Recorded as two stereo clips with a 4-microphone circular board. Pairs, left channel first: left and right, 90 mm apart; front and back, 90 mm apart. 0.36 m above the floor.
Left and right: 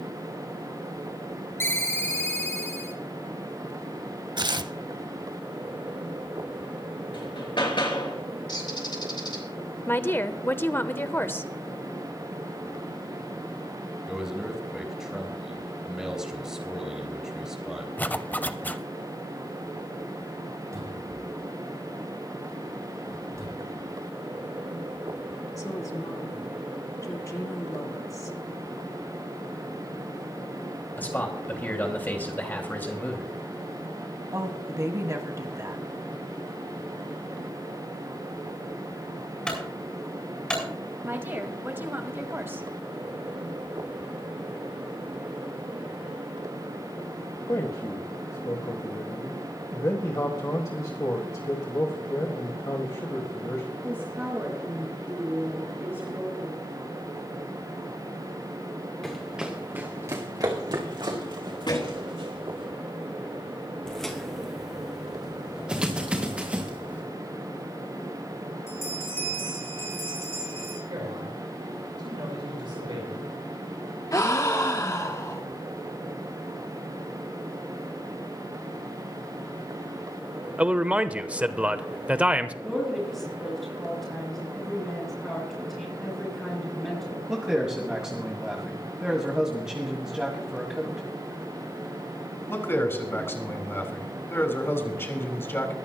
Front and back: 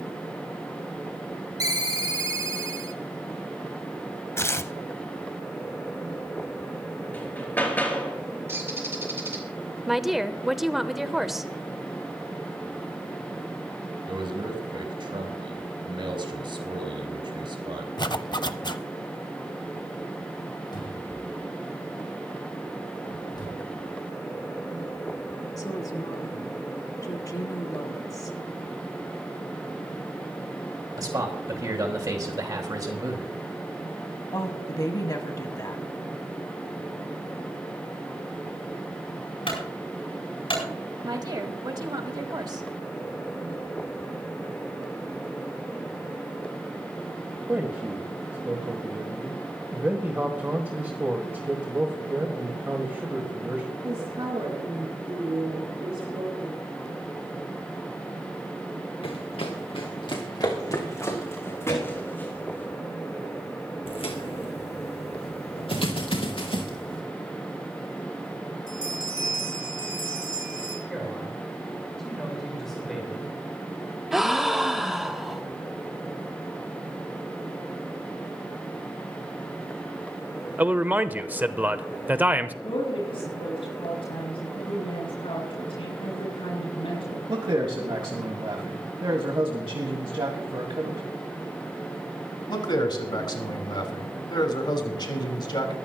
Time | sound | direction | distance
1.6 | a ringtone | 145° left | 1.9 m
4.4 | tearing paper | 60° right | 0.6 m
7.1 | hammering | 70° left | 4 m
8.5 | a bird | 120° left | 3.5 m
9.9 | a woman speaking | 95° left | 0.9 m
14.1 | a man speaking | 170° right | 3.5 m
18.0 | a zipper | 25° left | 0.7 m
20.7 | a cupboard door | 35° right | 9 m
25.6 | a woman speaking | 45° left | 2.5 m
31.0 | a man speaking | 150° left | 1.8 m
34.3 | a woman speaking | 40° right | 2 m
39.5 | a clunk | 10° left | 9 m
41.0 | a woman speaking | 150° right | 1.7 m
47.5 | a man speaking | 120° left | 1.7 m
53.8 | a woman speaking | 155° right | 4 m
59.0 | running footsteps | 5° left | 2.5 m
61.7 | a thud | 60° left | 9.5 m
63.9 | footsteps | 10° left | 2 m
68.7 | a bell | 30° left | 4.5 m
70.9 | a man speaking | 85° right | 3 m
74.1 | a gasp | 95° left | 1.7 m
80.6 | a man speaking | 145° right | 0.8 m
82.6 | a woman speaking | 5° left | 8 m
87.3 | a man speaking | 170° right | 2 m
92.5 | a man speaking | 30° left | 3.5 m